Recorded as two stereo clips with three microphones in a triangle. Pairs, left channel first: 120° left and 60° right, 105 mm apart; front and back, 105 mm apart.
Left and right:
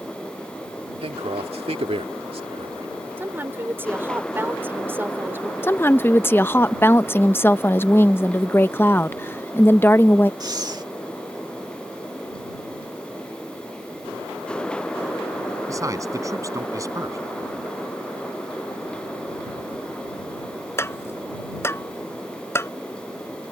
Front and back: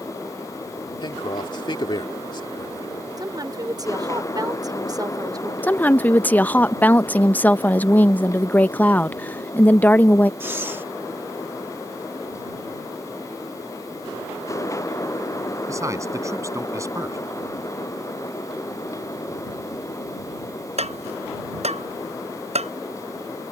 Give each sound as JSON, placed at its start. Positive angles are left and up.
{"t": 1.0, "sound": "a man speaking", "azimuth_deg": -40}
{"t": 3.2, "sound": "a woman speaking", "azimuth_deg": -130}
{"t": 5.6, "sound": "a woman speaking", "azimuth_deg": 65}
{"t": 10.4, "sound": "breathing", "azimuth_deg": -110}
{"t": 15.7, "sound": "a man speaking", "azimuth_deg": -120}
{"t": 20.8, "sound": "tapping", "azimuth_deg": -175}